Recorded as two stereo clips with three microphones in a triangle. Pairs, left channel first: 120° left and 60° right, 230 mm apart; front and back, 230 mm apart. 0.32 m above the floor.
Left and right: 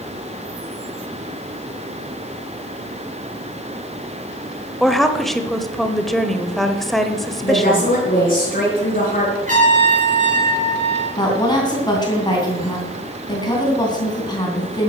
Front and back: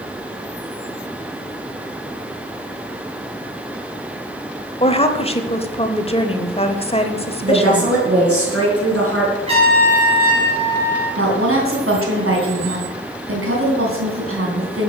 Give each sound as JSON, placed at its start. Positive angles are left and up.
{"t": 4.8, "sound": "a woman speaking", "azimuth_deg": 30, "distance_m": 1.0}
{"t": 7.4, "sound": "a woman speaking", "azimuth_deg": 170, "distance_m": 5.5}
{"t": 9.5, "sound": "a trumpet", "azimuth_deg": -115, "distance_m": 5.5}
{"t": 11.2, "sound": "a woman speaking", "azimuth_deg": -170, "distance_m": 3.0}